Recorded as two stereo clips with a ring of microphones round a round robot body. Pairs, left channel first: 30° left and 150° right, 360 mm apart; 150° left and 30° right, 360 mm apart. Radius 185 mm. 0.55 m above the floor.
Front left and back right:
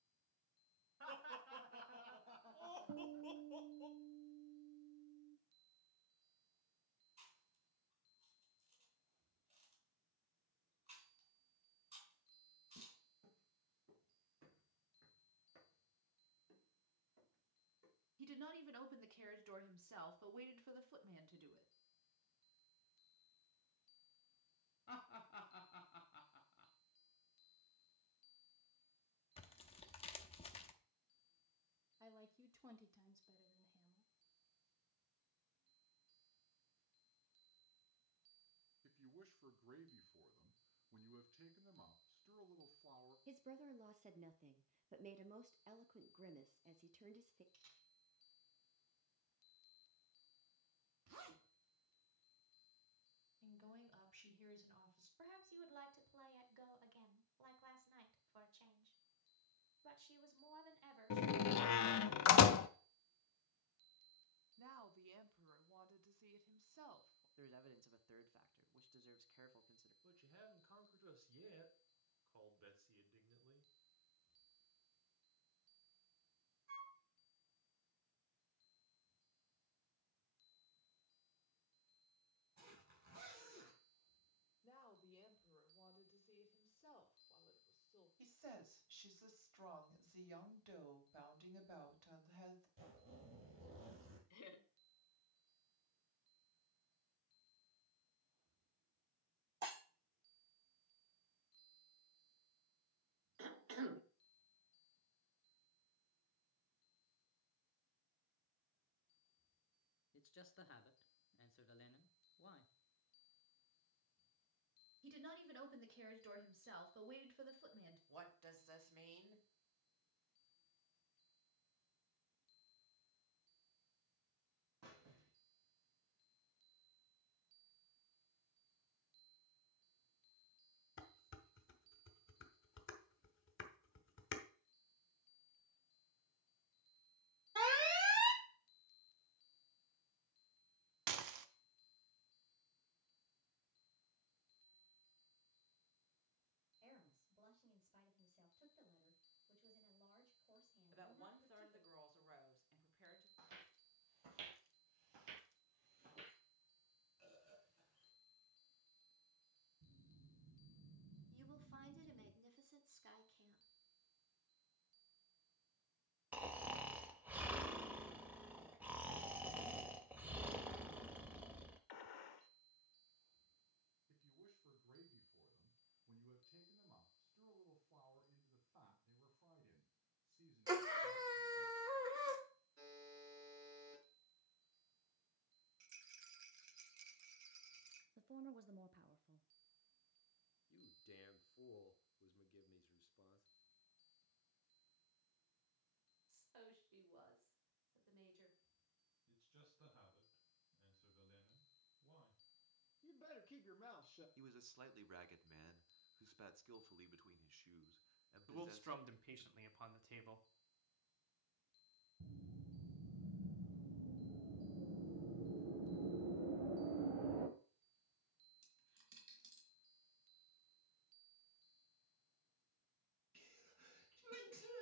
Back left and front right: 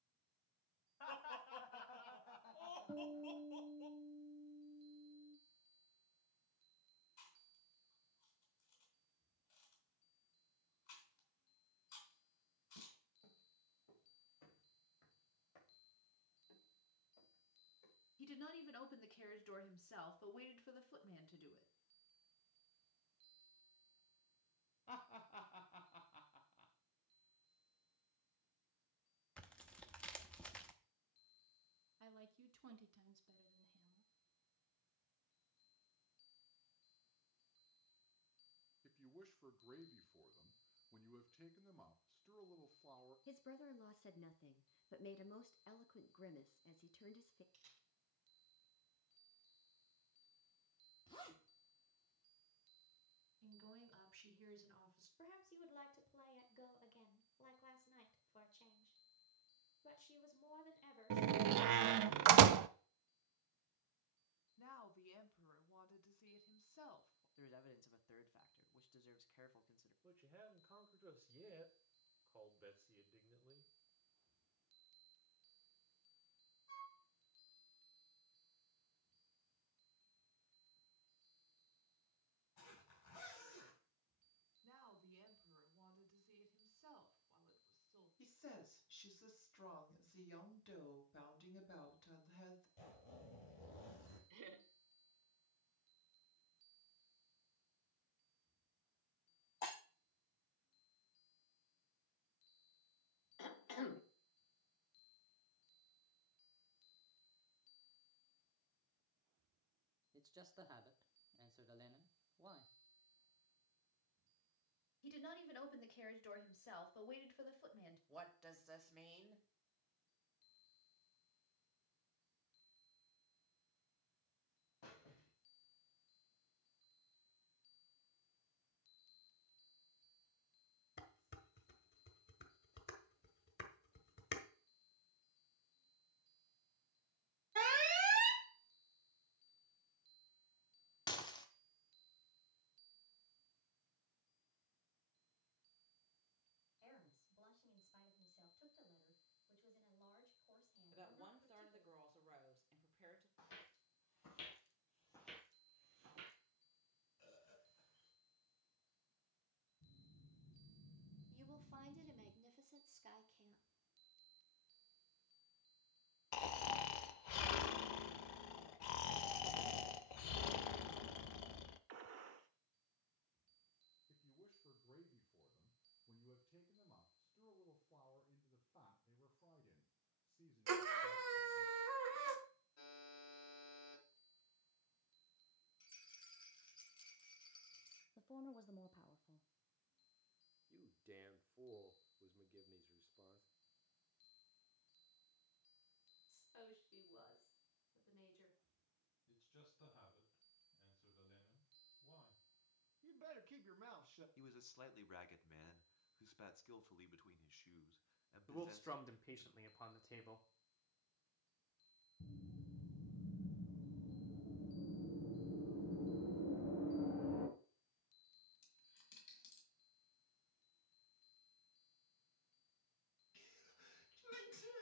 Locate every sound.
1.0 s laughter: 155° left, 2 m; by 3.9 s 110° left, 1.6 m
2.9 s a guitar: 115° right, 0.6 m
7.2 s chewing: 135° left, 3.5 m
13.2 s footsteps: 155° left, 3.5 m; by 18.0 s 150° left, 7 m
18.2 s a woman speaking: 170° right, 1.8 m
24.9 s laughter: 85° left, 1.3 m
29.4 s tearing paper: 70° left, 0.9 m
32.0 s a woman speaking: 70° right, 1.6 m
38.8 s a man speaking: 120° right, 1.6 m
43.3 s a woman speaking: 155° left, 0.9 m
47.5 s a camera shutter: 100° right, 2 m
51.1 s a zipper: 140° right, 1.5 m
53.4 s a woman speaking: 80° right, 2.5 m
55.2 s a woman speaking: 140° right, 1.8 m
61.1 s a door slam: 5° right, 0.7 m
64.6 s a woman speaking: straight behind, 1.1 m
67.4 s a man speaking: 175° left, 1.0 m
70.0 s a man speaking: 115° right, 2 m
76.7 s a flute: 130° right, 2 m
82.6 s a zipper: 145° left, 5 m
84.6 s a woman speaking: 45° right, 2 m
88.2 s a woman speaking: 150° right, 3 m
92.8 s a zipper: 155° left, 2.5 m
94.3 s laughter: 5° right, 1.3 m
99.6 s breaking glass: 145° left, 6 m
103.4 s a cough: 165° left, 1.0 m
110.1 s a man speaking: 40° left, 1.0 m
115.0 s a woman speaking: 150° left, 2.5 m
118.1 s a woman speaking: 120° right, 3 m
124.8 s a squeak: 160° left, 3.5 m
131.0 s dishes clattering: 90° left, 1.1 m
137.6 s an alarm: 80° right, 1.7 m
141.1 s dishes clattering: 135° right, 0.9 m
146.8 s a woman speaking: 140° left, 4 m
150.9 s a woman speaking: 100° right, 2 m
153.4 s footsteps: straight behind, 1.8 m; by 156.4 s 70° right, 1.2 m
157.2 s a bird: 135° left, 6 m
159.8 s a whoosh: 160° left, 4 m
161.3 s a woman speaking: 95° right, 1.8 m
166.3 s snoring: 125° left, 0.7 m
171.9 s a gunshot: 15° left, 0.9 m
174.1 s a man speaking: 140° right, 2.0 m
180.7 s a scream: 70° right, 2 m
182.8 s a buzzer: 155° left, 5 m
185.8 s a rattle: 135° right, 1.1 m
188.2 s a woman speaking: 145° right, 0.7 m
190.7 s a man speaking: 50° left, 0.9 m
196.3 s a woman speaking: 170° right, 2 m
199.3 s a man speaking: 165° left, 3.5 m
203.0 s a man speaking: 45° right, 1.0 m
204.4 s a man speaking: 175° left, 1.0 m
208.5 s a man speaking: 130° right, 1.4 m
212.2 s a whoosh: 165° right, 1.5 m
218.6 s a dropped coin: 155° left, 2.5 m
223.3 s a sneeze: 135° left, 6.5 m